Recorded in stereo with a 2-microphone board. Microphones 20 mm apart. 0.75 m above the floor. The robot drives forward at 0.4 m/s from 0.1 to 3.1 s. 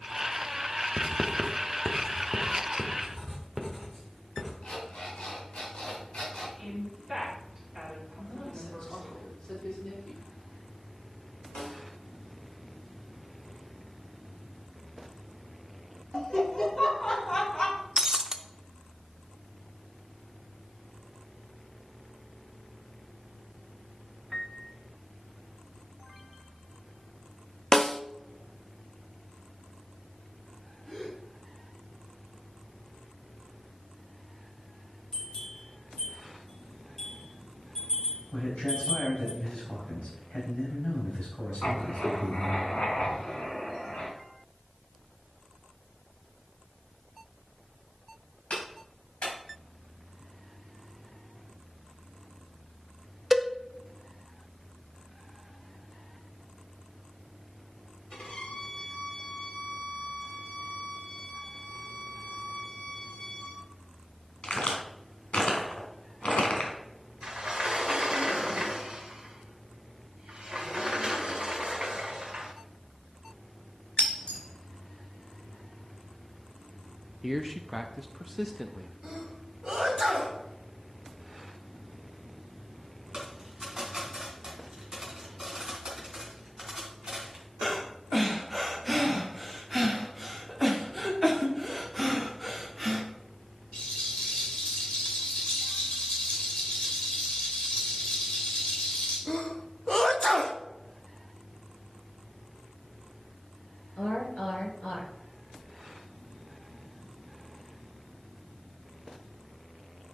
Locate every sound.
1.0 s writing: 30° left (ahead or behind), 0.7 m; by 4.5 s 10° left (ahead or behind), 1.5 m
4.6 s an alarm clock: 75° left (ahead or behind), 3.5 m
6.6 s a woman speaking: 30° right (ahead or behind), 3 m
8.2 s a woman speaking: 45° left (ahead or behind), 2.0 m
11.6 s a snare drum: 35° left (ahead or behind), 2 m
16.1 s laughter: 40° left (ahead or behind), 0.8 m
18.0 s breaking glass: 30° right (ahead or behind), 0.5 m
24.3 s a piano: 25° left (ahead or behind), 0.7 m
27.7 s a snare drum: 30° left (ahead or behind), 0.5 m
30.9 s a gasp: 35° left (ahead or behind), 4 m
35.1 s a bell: 30° left (ahead or behind), 4 m
38.3 s a man speaking: 75° left (ahead or behind), 4 m
41.6 s writing: 65° left (ahead or behind), 2.5 m
48.5 s a clap: 75° left (ahead or behind), 4.5 m
53.3 s a cowbell: 20° right (ahead or behind), 0.7 m
58.1 s a violin: 60° left (ahead or behind), 2 m
64.4 s a crack: 80° left, 2 m
67.2 s a sliding door: 55° right (ahead or behind), 1.1 m
74.0 s breaking glass: 80° left, 3 m
77.2 s a man speaking: 15° right (ahead or behind), 0.5 m
79.0 s a sneeze: 55° right (ahead or behind), 2.5 m
83.1 s a dropped coin: 35° right (ahead or behind), 2.5 m
87.6 s breathing: 5° right (ahead or behind), 1.4 m
93.7 s a rattle: 75° left (ahead or behind), 2.5 m
99.3 s a sneeze: 40° left (ahead or behind), 0.8 m
104.0 s a woman speaking: 75° left (ahead or behind), 4 m